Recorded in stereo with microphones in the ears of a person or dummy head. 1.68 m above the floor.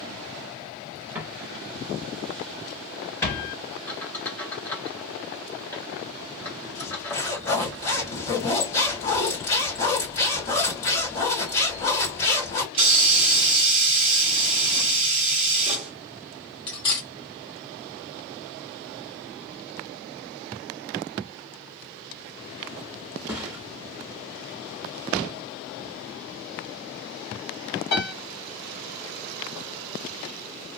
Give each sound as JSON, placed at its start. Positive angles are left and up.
{"t": 1.1, "sound": "footsteps", "side_deg": -10, "distance_m": 1.9}
{"t": 3.9, "sound": "a squeak", "side_deg": 15, "distance_m": 1.1}
{"t": 6.8, "sound": "a zipper", "side_deg": 30, "distance_m": 1.8}
{"t": 12.7, "sound": "a hiss", "side_deg": -25, "distance_m": 0.6}
{"t": 16.7, "sound": "cutlery clinking", "side_deg": 25, "distance_m": 1.0}
{"t": 23.3, "sound": "a thud", "side_deg": -10, "distance_m": 1.0}
{"t": 27.9, "sound": "a piano", "side_deg": 55, "distance_m": 1.3}